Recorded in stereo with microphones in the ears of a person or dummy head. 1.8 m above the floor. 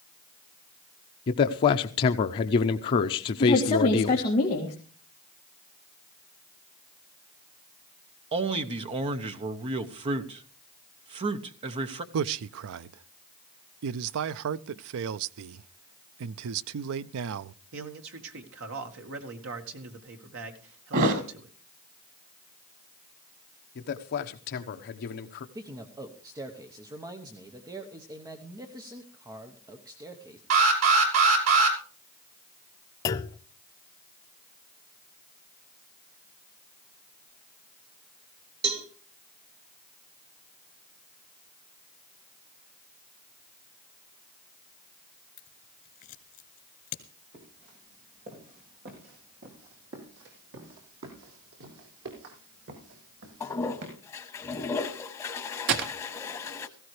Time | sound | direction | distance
1.3 | a man speaking | 30° left (ahead or behind) | 0.6 m
3.4 | a woman speaking | 30° left (ahead or behind) | 2.5 m
8.3 | a man speaking | 30° right (ahead or behind) | 0.9 m
12.1 | a man speaking | 65° right (ahead or behind) | 0.5 m
17.7 | a man speaking | 65° right (ahead or behind) | 1.7 m
20.9 | a thud | 65° right (ahead or behind) | 3.5 m
23.8 | a man speaking | 55° left (ahead or behind) | 1.1 m
25.6 | a man speaking | 15° right (ahead or behind) | 1.0 m
30.5 | an alarm | 90° right | 5.5 m
33.0 | a clunk | 20° left (ahead or behind) | 0.5 m
38.6 | a cowbell | 50° right (ahead or behind) | 2 m
45.4 | scissors | 50° left (ahead or behind) | 2 m
47.3 | footsteps | 30° right (ahead or behind) | 5 m
53.4 | a toilet flushing | 15° left (ahead or behind) | 1.2 m
55.7 | a gunshot | 55° right (ahead or behind) | 1.1 m